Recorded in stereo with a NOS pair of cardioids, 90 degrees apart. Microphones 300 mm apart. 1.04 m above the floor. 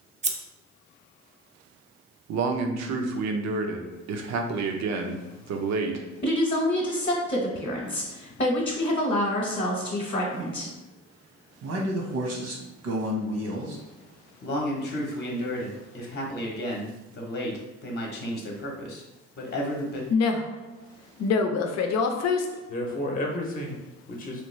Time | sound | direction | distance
0.2 | scissors | 25° right | 0.5 m
2.3 | a man speaking | 70° right | 0.7 m
6.2 | a woman speaking | 30° left | 1.0 m
11.6 | a man speaking | 70° right | 1.1 m
14.4 | a man speaking | 35° left | 0.9 m
20.1 | a woman speaking | 65° left | 0.6 m
22.7 | a man speaking | 30° left | 0.8 m